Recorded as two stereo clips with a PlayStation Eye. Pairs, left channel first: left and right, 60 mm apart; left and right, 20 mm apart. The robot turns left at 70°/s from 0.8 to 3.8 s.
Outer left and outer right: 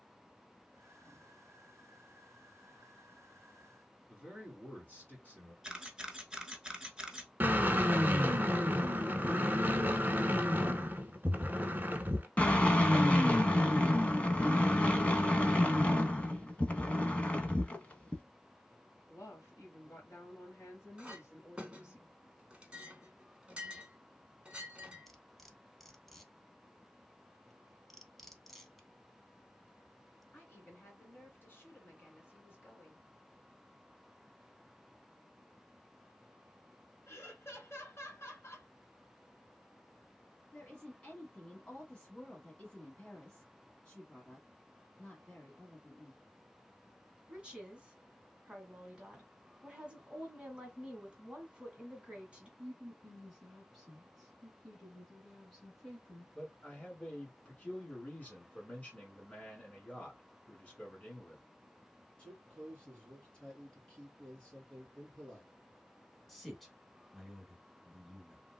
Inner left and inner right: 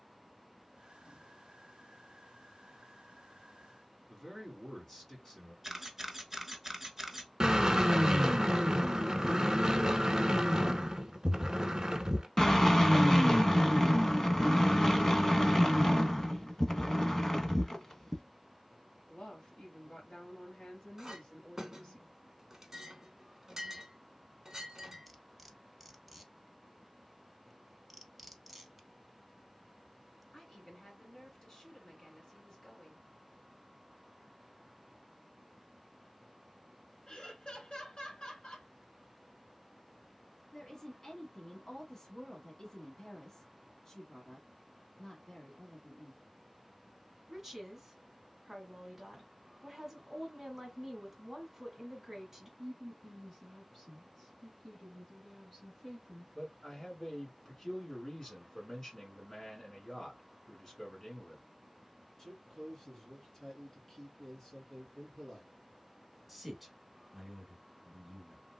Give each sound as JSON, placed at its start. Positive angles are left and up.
{"t": 4.1, "sound": "a man speaking", "side_deg": 25, "distance_m": 1.8}
{"t": 5.6, "sound": "a camera shutter", "side_deg": -10, "distance_m": 0.7}
{"t": 7.4, "sound": "a drill", "side_deg": -30, "distance_m": 0.6}
{"t": 12.4, "sound": "a drill", "side_deg": 25, "distance_m": 0.6}
{"t": 19.1, "sound": "a woman speaking", "side_deg": 45, "distance_m": 2.5}
{"t": 21.0, "sound": "a clink", "side_deg": -20, "distance_m": 0.7}
{"t": 25.1, "sound": "cutlery clinking", "side_deg": 0, "distance_m": 0.6}
{"t": 30.3, "sound": "a woman speaking", "side_deg": 35, "distance_m": 1.9}
{"t": 37.1, "sound": "laughter", "side_deg": 50, "distance_m": 1.8}
{"t": 40.5, "sound": "a woman speaking", "side_deg": 20, "distance_m": 1.1}
{"t": 47.3, "sound": "a woman speaking", "side_deg": -15, "distance_m": 1.5}
{"t": 52.6, "sound": "a woman speaking", "side_deg": 0, "distance_m": 1.5}
{"t": 56.4, "sound": "a man speaking", "side_deg": 25, "distance_m": 1.8}
{"t": 62.2, "sound": "a man speaking", "side_deg": 20, "distance_m": 2.5}
{"t": 66.3, "sound": "a man speaking", "side_deg": 5, "distance_m": 1.1}